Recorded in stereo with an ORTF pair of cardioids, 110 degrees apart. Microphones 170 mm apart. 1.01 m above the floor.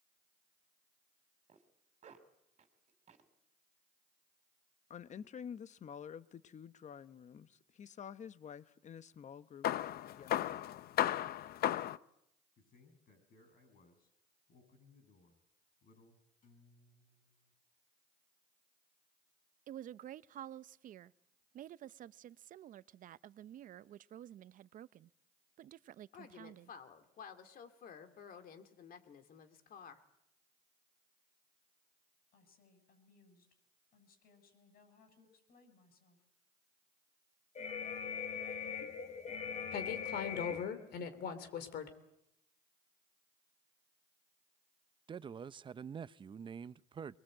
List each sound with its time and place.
1.5 s a zipper: 45° right, 2.5 m
4.9 s a woman speaking: 45° left, 0.9 m
9.6 s hammering: 65° left, 0.7 m
12.6 s a man speaking: 60° left, 7.5 m
16.4 s a guitar: 50° left, 6.5 m
19.7 s a woman speaking: 55° right, 0.6 m
26.1 s a woman speaking: 60° left, 2.5 m
32.3 s a woman speaking: 60° left, 7.5 m
37.5 s an alarm: 40° left, 3.5 m
39.7 s a woman speaking: 70° left, 3.5 m
45.1 s a man speaking: 30° right, 0.6 m